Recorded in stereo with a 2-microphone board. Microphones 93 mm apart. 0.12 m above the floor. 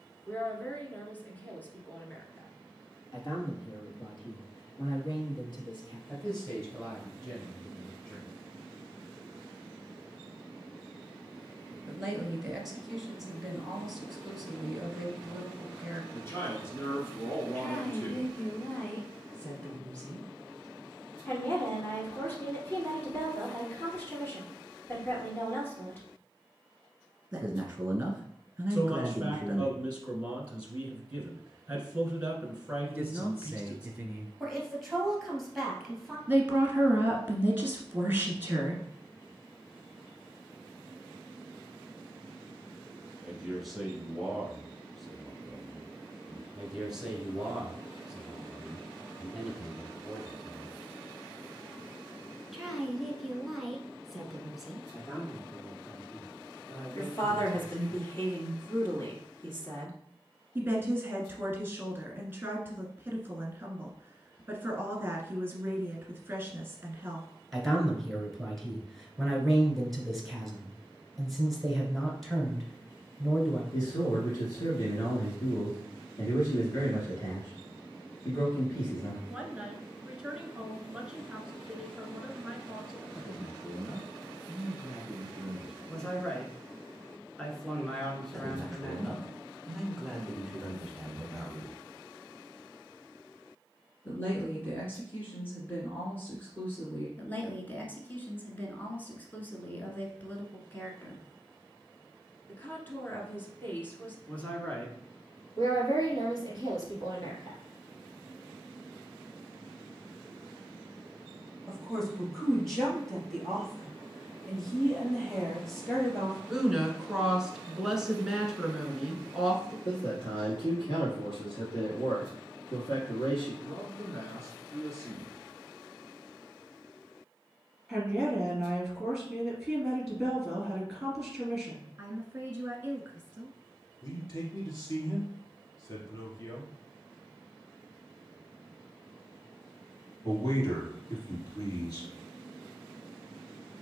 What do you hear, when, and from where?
0.3 s a woman speaking: 20° left (ahead or behind), 1.2 m
3.1 s a man speaking: 55° left (ahead or behind), 1.9 m
6.1 s a man speaking: 10° left (ahead or behind), 2.5 m
11.9 s a woman speaking: 5° right (ahead or behind), 1.4 m
16.1 s a man speaking: 30° left (ahead or behind), 1.6 m
17.6 s a woman speaking: 15° left (ahead or behind), 2.0 m
21.2 s a woman speaking: 25° left (ahead or behind), 2.5 m
27.3 s a man speaking: 20° right (ahead or behind), 1.5 m
28.7 s a man speaking: 15° right (ahead or behind), 1.1 m
32.9 s a man speaking: 20° right (ahead or behind), 1.5 m
34.4 s a woman speaking: centre (ahead or behind), 2 m
36.3 s a woman speaking: 20° right (ahead or behind), 1.2 m
43.2 s a man speaking: centre (ahead or behind), 1.5 m
46.5 s a man speaking: 10° right (ahead or behind), 1.5 m
52.5 s a woman speaking: centre (ahead or behind), 1.1 m
54.9 s a man speaking: 35° left (ahead or behind), 3 m
57.0 s a woman speaking: 40° left (ahead or behind), 1.7 m
60.5 s a woman speaking: 20° right (ahead or behind), 1.4 m
67.5 s a man speaking: centre (ahead or behind), 1.6 m
73.7 s a man speaking: 40° left (ahead or behind), 1.9 m
79.3 s a woman speaking: 10° right (ahead or behind), 1.2 m
83.1 s a man speaking: 10° right (ahead or behind), 2 m
85.9 s a man speaking: 5° left (ahead or behind), 1.0 m
88.3 s a man speaking: centre (ahead or behind), 1.2 m
94.0 s a woman speaking: 25° left (ahead or behind), 2 m
97.2 s a woman speaking: 20° left (ahead or behind), 1.1 m
102.5 s a woman speaking: 20° left (ahead or behind), 1.3 m
104.3 s a man speaking: 15° left (ahead or behind), 1.2 m
105.6 s a woman speaking: 40° left (ahead or behind), 2.5 m
111.7 s a woman speaking: 5° left (ahead or behind), 2 m
116.5 s a woman speaking: 5° right (ahead or behind), 1.1 m
119.8 s a man speaking: 45° left (ahead or behind), 1.7 m
123.6 s a man speaking: 30° left (ahead or behind), 1.9 m
127.9 s a woman speaking: 5° right (ahead or behind), 2.5 m
132.0 s a woman speaking: 25° right (ahead or behind), 1.2 m
134.0 s a man speaking: 35° left (ahead or behind), 1.9 m
140.2 s a man speaking: 45° left (ahead or behind), 2.5 m